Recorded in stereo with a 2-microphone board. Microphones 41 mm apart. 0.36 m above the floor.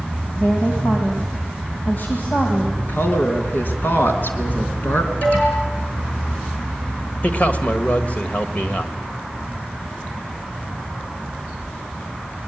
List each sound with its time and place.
0.4 s a woman speaking: 55° left (ahead or behind), 3 m
2.8 s a woman speaking: 55° left (ahead or behind), 3.5 m
5.2 s an alarm: 35° left (ahead or behind), 8 m
7.2 s a man speaking: 40° left (ahead or behind), 1.6 m